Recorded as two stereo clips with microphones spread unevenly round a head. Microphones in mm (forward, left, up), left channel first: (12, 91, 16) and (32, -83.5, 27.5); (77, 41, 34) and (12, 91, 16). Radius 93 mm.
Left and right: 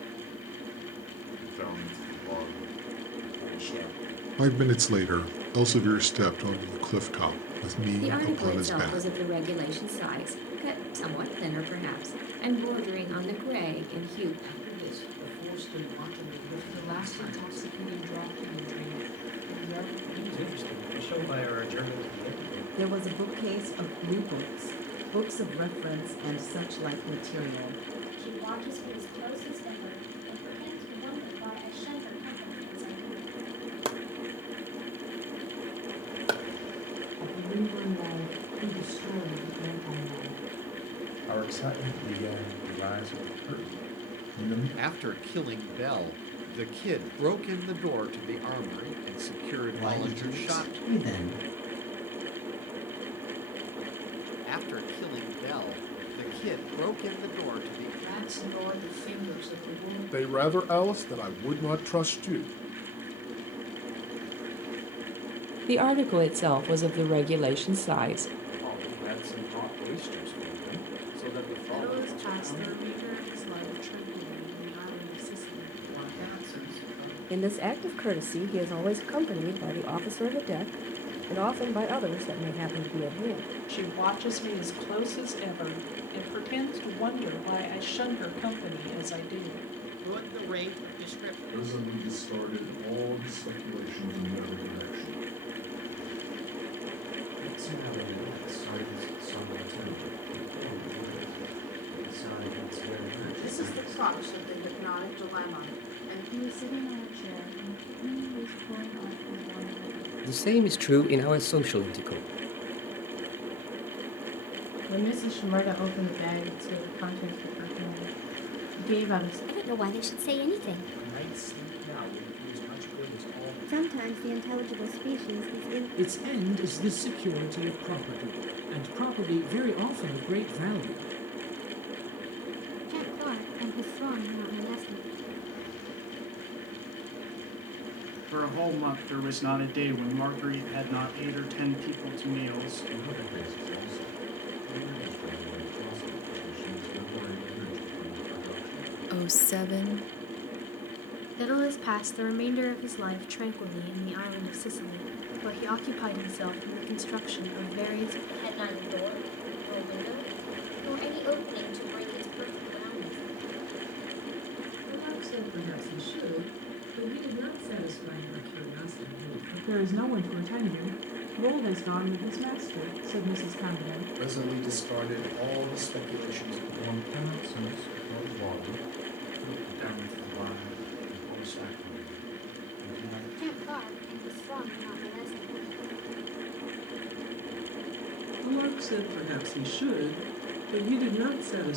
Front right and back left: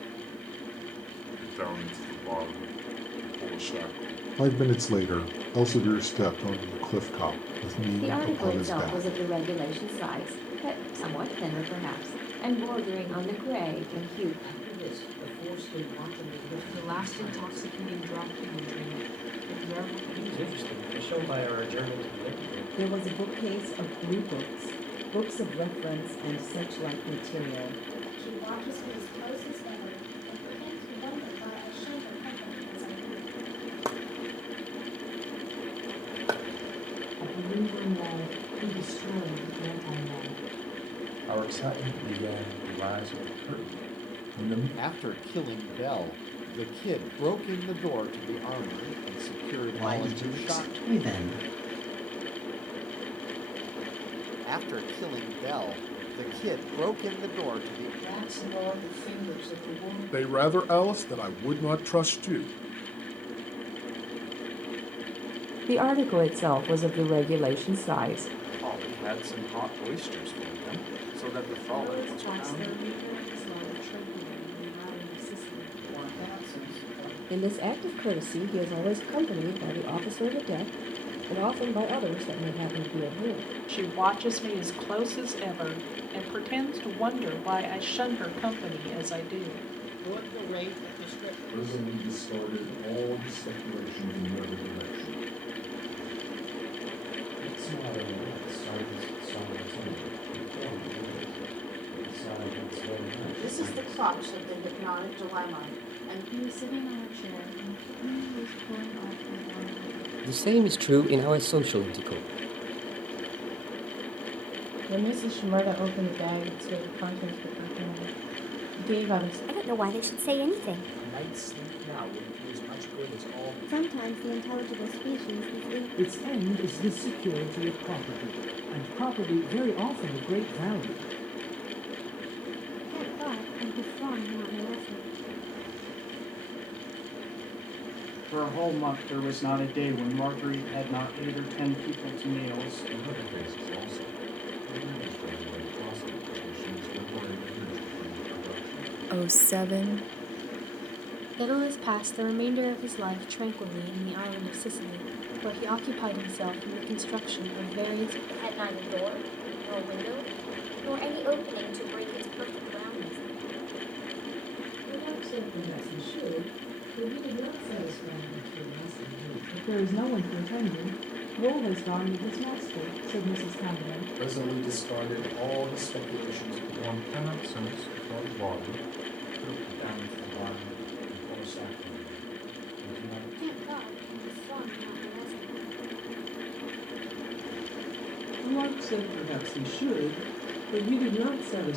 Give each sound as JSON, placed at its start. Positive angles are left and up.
{"t": 1.4, "sound": "a man speaking", "azimuth_deg": 55, "distance_m": 3.5}
{"t": 4.4, "sound": "a man speaking", "azimuth_deg": -100, "distance_m": 0.7}
{"t": 8.0, "sound": "a woman speaking", "azimuth_deg": -125, "distance_m": 1.6}
{"t": 14.4, "sound": "a man speaking", "azimuth_deg": -70, "distance_m": 6.5}
{"t": 16.6, "sound": "a woman speaking", "azimuth_deg": 65, "distance_m": 5.0}
{"t": 20.1, "sound": "a man speaking", "azimuth_deg": 130, "distance_m": 5.0}
{"t": 22.8, "sound": "a woman speaking", "azimuth_deg": -75, "distance_m": 1.0}
{"t": 28.2, "sound": "a woman speaking", "azimuth_deg": -40, "distance_m": 8.0}
{"t": 33.9, "sound": "chopping", "azimuth_deg": -150, "distance_m": 0.9}
{"t": 37.2, "sound": "a woman speaking", "azimuth_deg": -5, "distance_m": 4.5}
{"t": 41.3, "sound": "a man speaking", "azimuth_deg": 145, "distance_m": 3.0}
{"t": 44.8, "sound": "a man speaking", "azimuth_deg": -65, "distance_m": 0.8}
{"t": 49.7, "sound": "a man speaking", "azimuth_deg": 65, "distance_m": 2.5}
{"t": 54.5, "sound": "a man speaking", "azimuth_deg": 100, "distance_m": 0.8}
{"t": 58.0, "sound": "a woman speaking", "azimuth_deg": -65, "distance_m": 8.5}
{"t": 60.1, "sound": "a man speaking", "azimuth_deg": 15, "distance_m": 1.0}
{"t": 65.7, "sound": "a woman speaking", "azimuth_deg": -145, "distance_m": 0.8}
{"t": 68.6, "sound": "a man speaking", "azimuth_deg": 60, "distance_m": 2.5}
{"t": 71.7, "sound": "a woman speaking", "azimuth_deg": -70, "distance_m": 2.0}
{"t": 75.8, "sound": "a man speaking", "azimuth_deg": -60, "distance_m": 7.0}
{"t": 77.3, "sound": "a woman speaking", "azimuth_deg": -165, "distance_m": 0.9}
{"t": 83.7, "sound": "a woman speaking", "azimuth_deg": 65, "distance_m": 2.5}
{"t": 90.0, "sound": "a man speaking", "azimuth_deg": -65, "distance_m": 1.2}
{"t": 91.5, "sound": "a man speaking", "azimuth_deg": -55, "distance_m": 5.5}
{"t": 97.4, "sound": "a man speaking", "azimuth_deg": -75, "distance_m": 5.5}
{"t": 103.4, "sound": "a woman speaking", "azimuth_deg": 110, "distance_m": 3.5}
{"t": 106.3, "sound": "a woman speaking", "azimuth_deg": 20, "distance_m": 1.9}
{"t": 110.2, "sound": "a man speaking", "azimuth_deg": 140, "distance_m": 0.7}
{"t": 114.9, "sound": "a woman speaking", "azimuth_deg": 115, "distance_m": 1.3}
{"t": 119.5, "sound": "a woman speaking", "azimuth_deg": 70, "distance_m": 0.8}
{"t": 121.0, "sound": "a man speaking", "azimuth_deg": 100, "distance_m": 5.5}
{"t": 123.7, "sound": "a woman speaking", "azimuth_deg": -45, "distance_m": 0.5}
{"t": 126.0, "sound": "a man speaking", "azimuth_deg": -115, "distance_m": 1.2}
{"t": 132.9, "sound": "a woman speaking", "azimuth_deg": -120, "distance_m": 0.5}
{"t": 138.3, "sound": "a man speaking", "azimuth_deg": -85, "distance_m": 2.5}
{"t": 142.9, "sound": "a man speaking", "azimuth_deg": 115, "distance_m": 4.0}
{"t": 149.1, "sound": "a woman speaking", "azimuth_deg": 80, "distance_m": 0.6}
{"t": 151.4, "sound": "a woman speaking", "azimuth_deg": 120, "distance_m": 1.2}
{"t": 158.3, "sound": "a woman speaking", "azimuth_deg": 80, "distance_m": 6.5}
{"t": 164.9, "sound": "a woman speaking", "azimuth_deg": -75, "distance_m": 7.0}
{"t": 169.7, "sound": "a woman speaking", "azimuth_deg": -70, "distance_m": 1.2}
{"t": 174.2, "sound": "a man speaking", "azimuth_deg": -55, "distance_m": 4.5}
{"t": 176.7, "sound": "a man speaking", "azimuth_deg": 65, "distance_m": 3.5}
{"t": 179.7, "sound": "a man speaking", "azimuth_deg": -65, "distance_m": 5.0}
{"t": 183.4, "sound": "a woman speaking", "azimuth_deg": 180, "distance_m": 1.6}
{"t": 188.4, "sound": "a woman speaking", "azimuth_deg": -75, "distance_m": 2.5}